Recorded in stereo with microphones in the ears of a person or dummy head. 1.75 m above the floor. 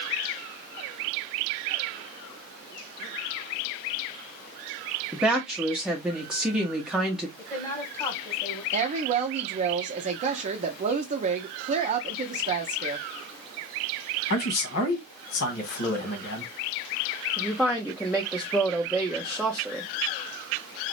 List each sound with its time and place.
5.1 s a woman speaking: 5° right (ahead or behind), 0.8 m
7.4 s a woman speaking: 20° left (ahead or behind), 1.2 m
8.7 s a woman speaking: 40° right (ahead or behind), 0.6 m
14.3 s a man speaking: 55° left (ahead or behind), 1.6 m
17.4 s a woman speaking: 5° left (ahead or behind), 0.5 m